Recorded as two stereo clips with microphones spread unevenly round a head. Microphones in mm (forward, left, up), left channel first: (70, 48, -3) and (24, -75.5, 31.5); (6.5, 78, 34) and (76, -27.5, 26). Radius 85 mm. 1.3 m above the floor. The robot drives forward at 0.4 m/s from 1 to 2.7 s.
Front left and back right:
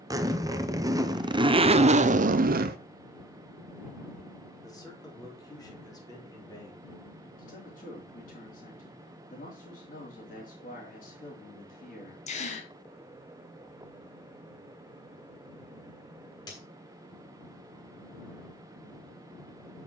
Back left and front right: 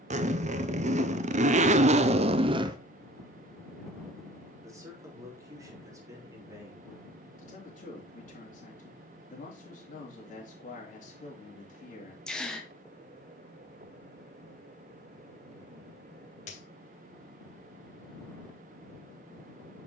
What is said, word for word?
The circumlocution has been in vain. "To tell the truth," returned Sancho, "the monstrous nose of that squire has filled me with fear."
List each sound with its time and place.
0.1 s a zipper: 40° right, 0.8 m; by 2.8 s 105° right, 0.6 m
4.6 s a man speaking: 10° left, 3.5 m
7.4 s a man speaking: 105° left, 3 m
12.3 s a gasp: 40° left, 1.5 m
16.5 s a dropped coin: 145° left, 1.2 m